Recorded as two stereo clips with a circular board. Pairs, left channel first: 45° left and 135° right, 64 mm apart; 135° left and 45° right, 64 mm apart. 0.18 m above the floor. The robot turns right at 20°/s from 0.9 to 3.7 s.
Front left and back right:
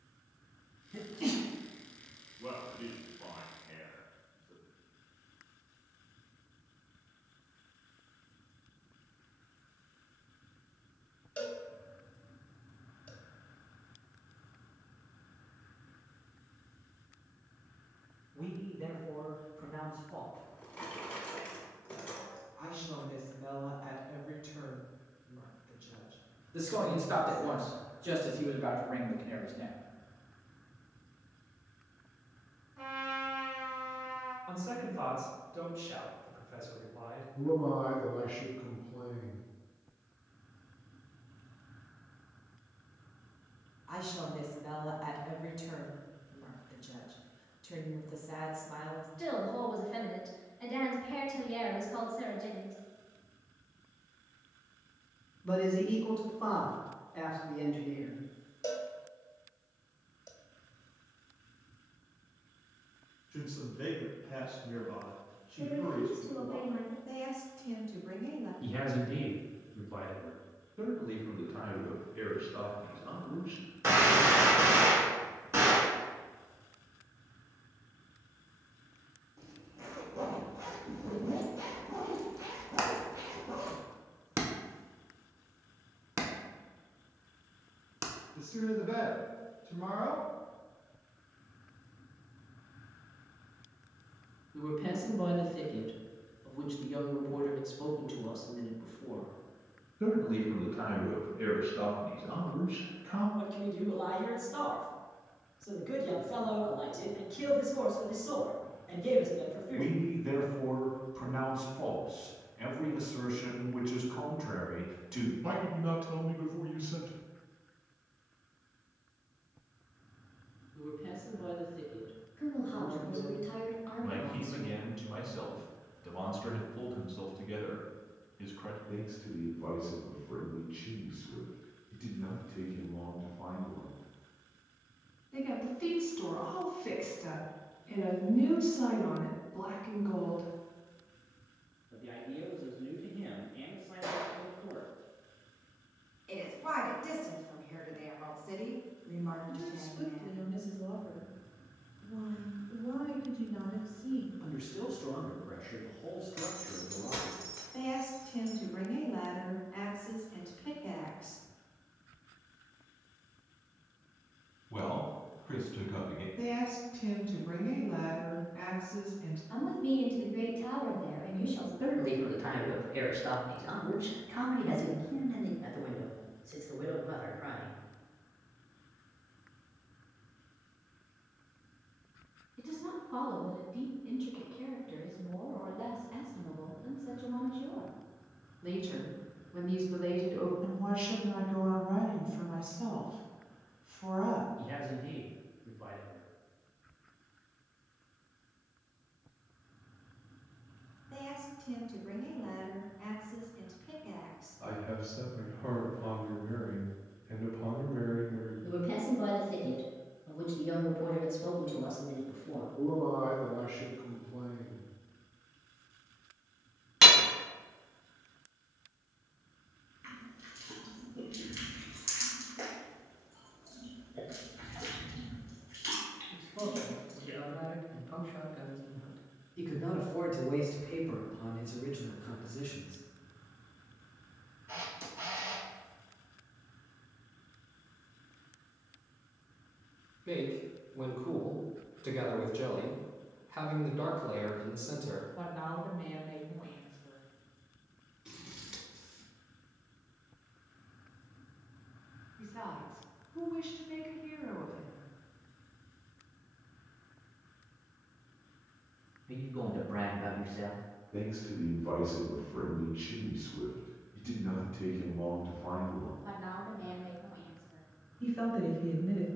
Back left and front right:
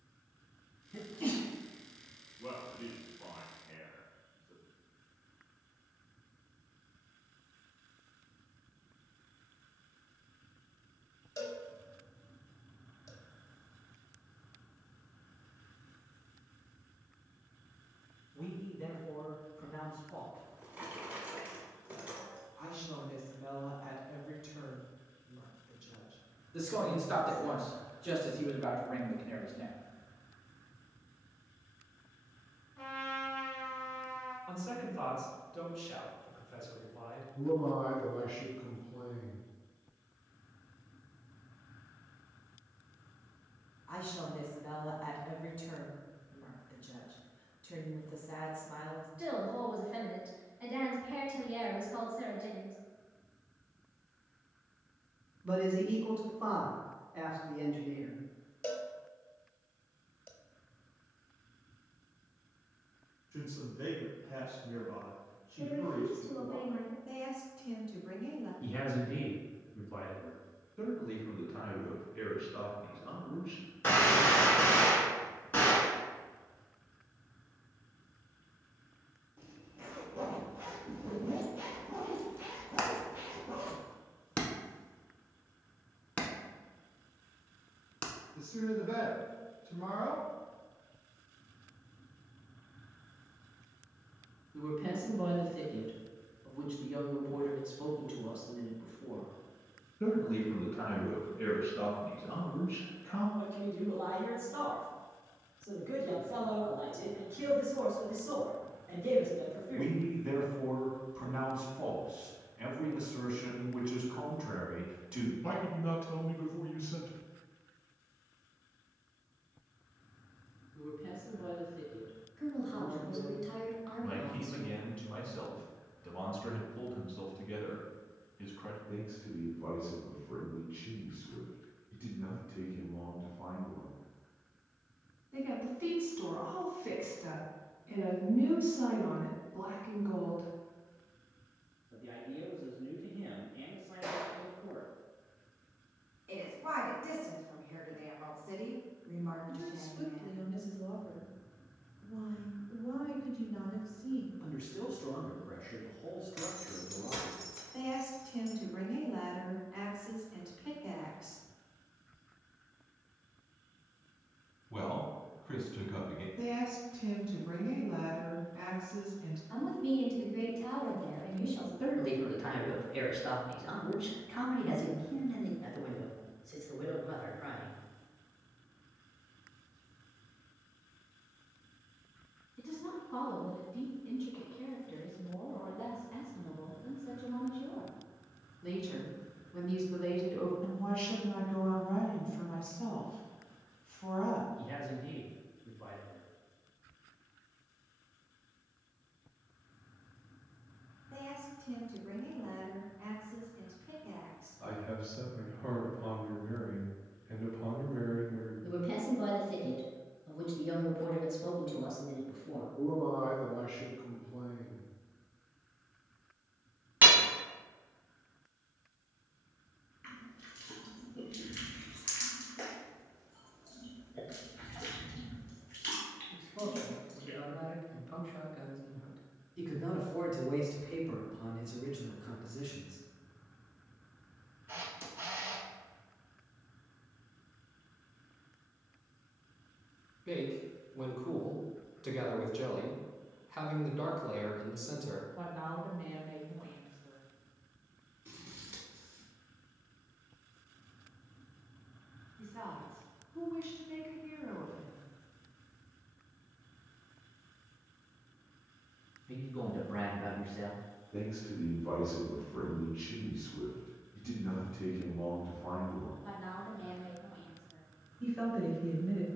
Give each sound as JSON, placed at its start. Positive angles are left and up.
{"t": 0.9, "sound": "a sneeze", "azimuth_deg": 140, "distance_m": 1.1}
{"t": 2.4, "sound": "a man speaking", "azimuth_deg": 175, "distance_m": 1.2}
{"t": 11.4, "sound": "a cowbell", "azimuth_deg": 110, "distance_m": 0.6}
{"t": 18.3, "sound": "a man speaking", "azimuth_deg": -175, "distance_m": 1.6}
{"t": 20.3, "sound": "a drawer", "azimuth_deg": -5, "distance_m": 0.9}
{"t": 22.6, "sound": "a woman speaking", "azimuth_deg": -115, "distance_m": 1.5}
{"t": 26.5, "sound": "a man speaking", "azimuth_deg": -130, "distance_m": 1.7}
{"t": 32.8, "sound": "a trumpet", "azimuth_deg": -160, "distance_m": 1.5}
{"t": 34.5, "sound": "a man speaking", "azimuth_deg": -145, "distance_m": 1.7}
{"t": 37.4, "sound": "a man speaking", "azimuth_deg": 65, "distance_m": 1.7}
{"t": 43.9, "sound": "a woman speaking", "azimuth_deg": 130, "distance_m": 1.1}
{"t": 49.2, "sound": "a woman speaking", "azimuth_deg": -30, "distance_m": 1.3}
{"t": 55.4, "sound": "a man speaking", "azimuth_deg": -10, "distance_m": 1.1}
{"t": 58.6, "sound": "a cowbell", "azimuth_deg": 65, "distance_m": 0.6}
{"t": 63.3, "sound": "a man speaking", "azimuth_deg": -65, "distance_m": 1.7}
{"t": 65.6, "sound": "a woman speaking", "azimuth_deg": 180, "distance_m": 1.1}
{"t": 67.0, "sound": "a woman speaking", "azimuth_deg": -115, "distance_m": 1.6}
{"t": 68.6, "sound": "a man speaking", "azimuth_deg": 145, "distance_m": 1.2}
{"t": 70.8, "sound": "a man speaking", "azimuth_deg": -150, "distance_m": 1.7}
{"t": 73.8, "sound": "a gunshot", "azimuth_deg": -170, "distance_m": 0.7}
{"t": 79.4, "sound": "a zipper", "azimuth_deg": -100, "distance_m": 0.9}
{"t": 82.8, "sound": "hammering", "azimuth_deg": -160, "distance_m": 0.6}
{"t": 88.3, "sound": "a woman speaking", "azimuth_deg": -100, "distance_m": 1.5}
{"t": 94.5, "sound": "a woman speaking", "azimuth_deg": -55, "distance_m": 1.0}
{"t": 100.0, "sound": "a man speaking", "azimuth_deg": 180, "distance_m": 1.8}
{"t": 103.4, "sound": "a man speaking", "azimuth_deg": -50, "distance_m": 1.5}
{"t": 109.7, "sound": "a man speaking", "azimuth_deg": -75, "distance_m": 1.0}
{"t": 115.4, "sound": "a man speaking", "azimuth_deg": 180, "distance_m": 1.5}
{"t": 120.7, "sound": "a woman speaking", "azimuth_deg": -10, "distance_m": 1.6}
{"t": 122.4, "sound": "a woman speaking", "azimuth_deg": 45, "distance_m": 1.3}
{"t": 124.0, "sound": "a man speaking", "azimuth_deg": 145, "distance_m": 1.0}
{"t": 128.9, "sound": "a man speaking", "azimuth_deg": -75, "distance_m": 1.7}
{"t": 135.3, "sound": "a woman speaking", "azimuth_deg": -20, "distance_m": 1.2}
{"t": 141.9, "sound": "a man speaking", "azimuth_deg": -35, "distance_m": 1.5}
{"t": 144.0, "sound": "a gunshot", "azimuth_deg": -110, "distance_m": 1.0}
{"t": 146.3, "sound": "a woman speaking", "azimuth_deg": -45, "distance_m": 1.4}
{"t": 149.5, "sound": "a woman speaking", "azimuth_deg": -145, "distance_m": 1.1}
{"t": 154.4, "sound": "a man speaking", "azimuth_deg": 110, "distance_m": 1.1}
{"t": 156.4, "sound": "keys jangling", "azimuth_deg": -125, "distance_m": 1.1}
{"t": 157.7, "sound": "a woman speaking", "azimuth_deg": 10, "distance_m": 1.1}
{"t": 164.7, "sound": "a man speaking", "azimuth_deg": 70, "distance_m": 1.1}
{"t": 166.4, "sound": "a woman speaking", "azimuth_deg": 15, "distance_m": 1.8}
{"t": 169.5, "sound": "a woman speaking", "azimuth_deg": 65, "distance_m": 1.1}
{"t": 171.8, "sound": "a man speaking", "azimuth_deg": -125, "distance_m": 1.3}
{"t": 175.6, "sound": "a man speaking", "azimuth_deg": -140, "distance_m": 1.5}
{"t": 182.6, "sound": "a woman speaking", "azimuth_deg": -175, "distance_m": 1.8}
{"t": 188.6, "sound": "a woman speaking", "azimuth_deg": -130, "distance_m": 1.2}
{"t": 190.6, "sound": "a woman speaking", "azimuth_deg": 180, "distance_m": 1.0}
{"t": 194.6, "sound": "a man speaking", "azimuth_deg": -150, "distance_m": 1.4}
{"t": 201.1, "sound": "a woman speaking", "azimuth_deg": -45, "distance_m": 1.3}
{"t": 204.6, "sound": "a man speaking", "azimuth_deg": -110, "distance_m": 1.9}
{"t": 208.6, "sound": "a woman speaking", "azimuth_deg": 35, "distance_m": 1.4}
{"t": 212.8, "sound": "a man speaking", "azimuth_deg": -125, "distance_m": 1.6}
{"t": 217.0, "sound": "hammering", "azimuth_deg": -55, "distance_m": 0.6}
{"t": 220.0, "sound": "crushing", "azimuth_deg": -155, "distance_m": 1.9}
{"t": 226.3, "sound": "a man speaking", "azimuth_deg": -110, "distance_m": 1.1}
{"t": 229.6, "sound": "a man speaking", "azimuth_deg": 15, "distance_m": 1.1}
{"t": 234.7, "sound": "a camera shutter", "azimuth_deg": -95, "distance_m": 0.9}
{"t": 240.3, "sound": "a man speaking", "azimuth_deg": -125, "distance_m": 1.1}
{"t": 245.4, "sound": "a woman speaking", "azimuth_deg": -25, "distance_m": 1.0}
{"t": 248.2, "sound": "scissors", "azimuth_deg": -65, "distance_m": 1.2}
{"t": 252.4, "sound": "a woman speaking", "azimuth_deg": -70, "distance_m": 1.3}
{"t": 259.3, "sound": "a man speaking", "azimuth_deg": -165, "distance_m": 1.9}
{"t": 261.1, "sound": "a man speaking", "azimuth_deg": -140, "distance_m": 1.8}
{"t": 266.2, "sound": "a woman speaking", "azimuth_deg": -160, "distance_m": 1.9}
{"t": 268.2, "sound": "a woman speaking", "azimuth_deg": -30, "distance_m": 1.4}